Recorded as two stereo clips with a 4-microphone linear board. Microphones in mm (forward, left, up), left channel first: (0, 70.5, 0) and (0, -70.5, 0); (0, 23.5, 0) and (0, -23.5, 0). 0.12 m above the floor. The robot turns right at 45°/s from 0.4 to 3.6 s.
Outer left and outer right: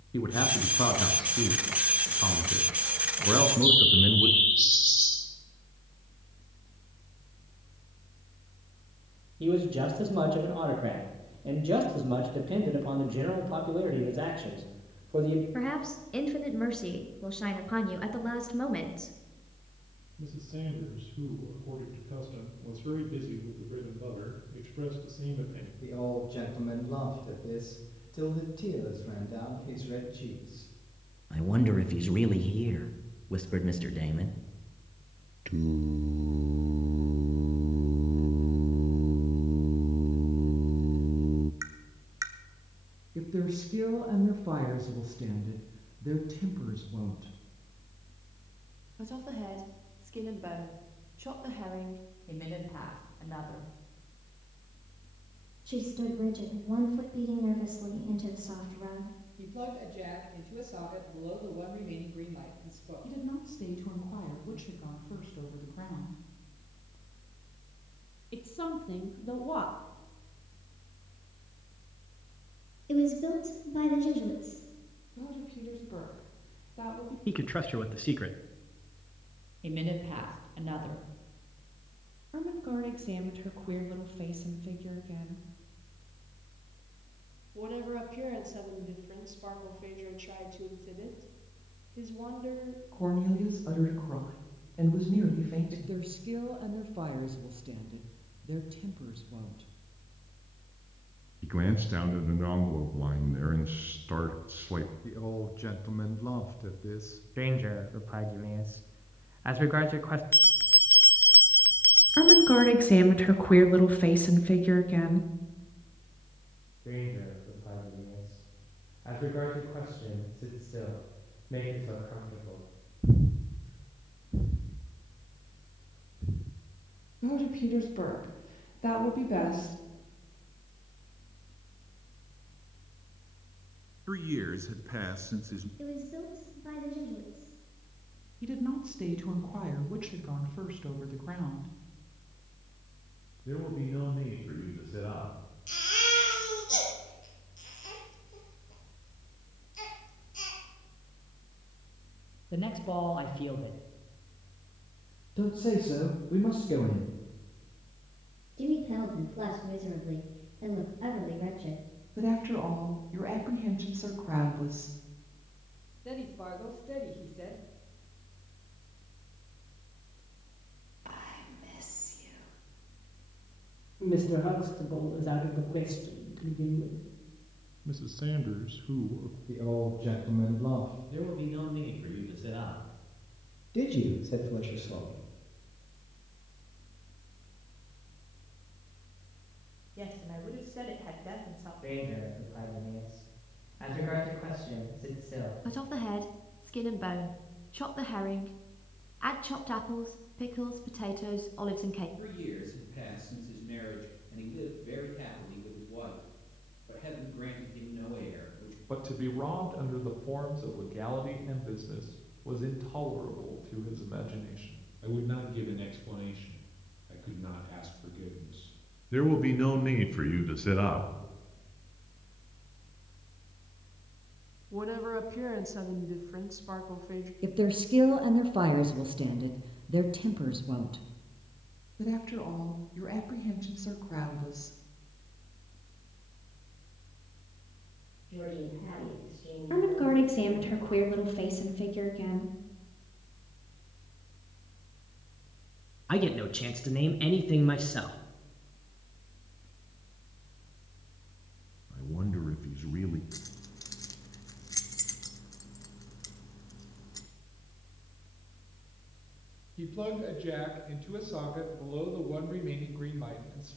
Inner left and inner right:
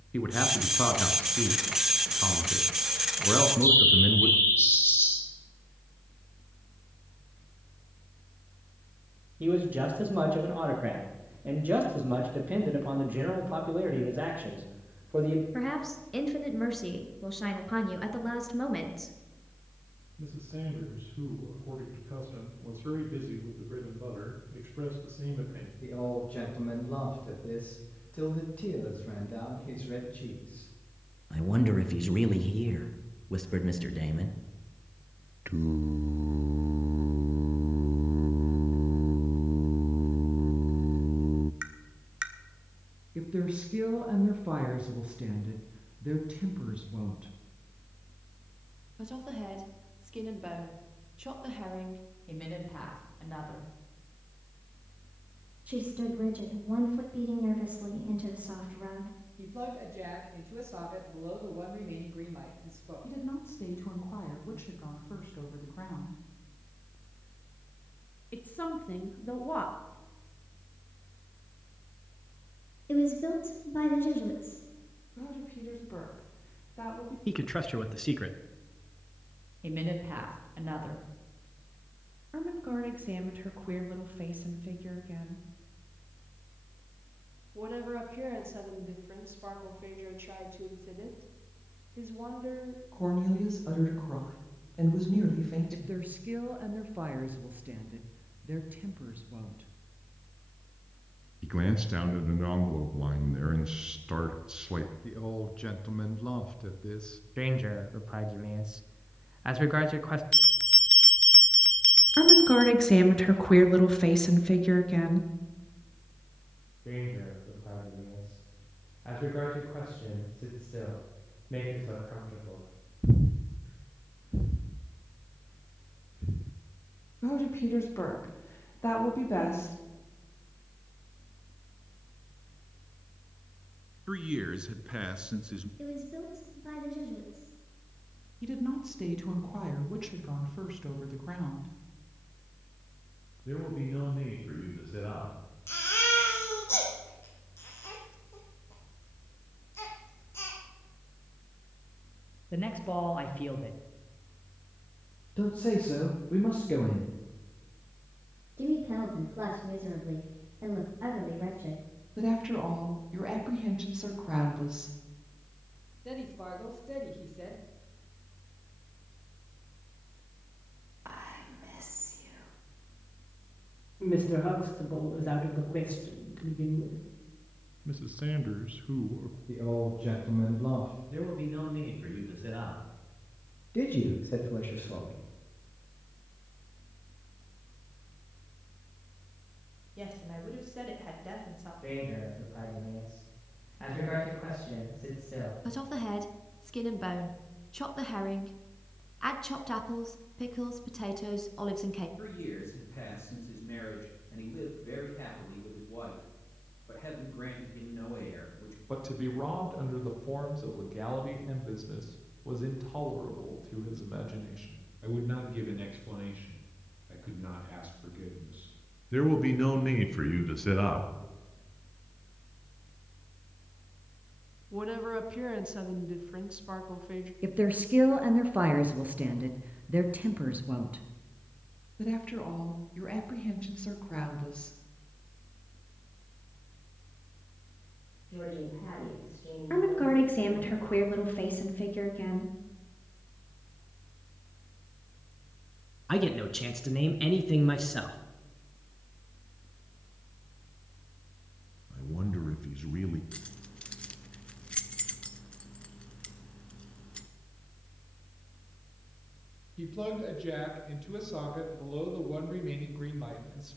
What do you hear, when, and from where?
0.1 s a man speaking: 30° left (ahead or behind), 1.6 m; by 4.3 s 15° right (ahead or behind), 1.6 m
3.3 s a bird: 60° left (ahead or behind), 5 m; by 5.2 s 70° left (ahead or behind), 5 m
9.4 s a man speaking: 40° right (ahead or behind), 4 m
15.5 s a woman speaking: 5° left (ahead or behind), 2.5 m
20.2 s a man speaking: 65° right (ahead or behind), 5.5 m
25.8 s a man speaking: 35° left (ahead or behind), 6 m
31.3 s a man speaking: 5° left (ahead or behind), 1.9 m
35.5 s singing: 60° right (ahead or behind), 0.5 m
41.6 s tapping: 20° right (ahead or behind), 1.1 m
43.1 s a woman speaking: 25° right (ahead or behind), 2.0 m
49.0 s a woman speaking: 15° right (ahead or behind), 3 m
52.3 s a woman speaking: 20° left (ahead or behind), 4.5 m
55.7 s a woman speaking: 30° right (ahead or behind), 5 m
59.4 s a woman speaking: 75° right (ahead or behind), 6.5 m
63.0 s a woman speaking: 65° left (ahead or behind), 3.5 m
68.3 s a woman speaking: 40° left (ahead or behind), 1.9 m
72.9 s a woman speaking: 55° left (ahead or behind), 3 m
75.2 s a woman speaking: 45° left (ahead or behind), 5 m
77.3 s a man speaking: 10° left (ahead or behind), 1.1 m
79.6 s a woman speaking: 50° right (ahead or behind), 2.5 m
82.3 s a woman speaking: 40° right (ahead or behind), 2.5 m
87.5 s a woman speaking: 60° right (ahead or behind), 3 m
92.9 s a woman speaking: 10° left (ahead or behind), 6 m
95.7 s a woman speaking: 40° right (ahead or behind), 1.8 m
101.4 s a man speaking: 15° right (ahead or behind), 1.2 m
105.0 s a man speaking: 20° left (ahead or behind), 1.3 m
107.4 s a man speaking: 15° right (ahead or behind), 1.1 m
110.3 s a bell: 15° left (ahead or behind), 0.6 m
112.2 s a woman speaking: 10° left (ahead or behind), 1.9 m
116.8 s a man speaking: 25° left (ahead or behind), 4 m
123.0 s breathing: 25° right (ahead or behind), 0.7 m
127.2 s a woman speaking: 70° left (ahead or behind), 4 m
134.1 s a man speaking: 20° right (ahead or behind), 1.1 m
135.8 s a woman speaking: 10° right (ahead or behind), 3 m
138.4 s a woman speaking: 10° right (ahead or behind), 3 m
143.4 s a man speaking: 25° left (ahead or behind), 3.5 m
145.7 s a baby crying: 65° left (ahead or behind), 3.5 m
152.5 s a man speaking: 35° left (ahead or behind), 2.5 m
155.4 s a man speaking: 35° left (ahead or behind), 2.5 m
158.6 s a woman speaking: 60° right (ahead or behind), 5 m
162.2 s a woman speaking: 15° right (ahead or behind), 4.5 m
166.1 s a man speaking: 5° left (ahead or behind), 4 m
171.1 s whispering: 80° right, 8 m
174.0 s a woman speaking: 35° left (ahead or behind), 6 m
177.8 s a man speaking: 35° right (ahead or behind), 1.4 m
179.5 s a man speaking: 20° right (ahead or behind), 3.5 m
181.1 s a man speaking: 45° right (ahead or behind), 5 m
183.7 s a man speaking: 50° left (ahead or behind), 4 m
190.0 s a woman speaking: 20° right (ahead or behind), 5.5 m
191.8 s a man speaking: 5° left (ahead or behind), 8.5 m
195.7 s a woman speaking: 10° left (ahead or behind), 1.4 m
202.2 s a man speaking: 75° left (ahead or behind), 6.5 m
208.9 s a man speaking: 10° right (ahead or behind), 5 m
215.0 s a man speaking: 35° right (ahead or behind), 4.5 m
219.1 s a man speaking: 5° left (ahead or behind), 2 m
224.7 s a woman speaking: 20° right (ahead or behind), 1.5 m
227.4 s a woman speaking: 35° right (ahead or behind), 1.8 m
232.0 s a woman speaking: 25° left (ahead or behind), 2.5 m
238.3 s a woman speaking: 80° left, 9 m
239.7 s a woman speaking: 45° left (ahead or behind), 3 m
246.1 s a man speaking: 5° left (ahead or behind), 1.2 m
251.9 s a man speaking: 15° left (ahead or behind), 1.2 m
253.3 s keys jangling: 25° left (ahead or behind), 0.8 m
259.8 s a woman speaking: 10° right (ahead or behind), 4.5 m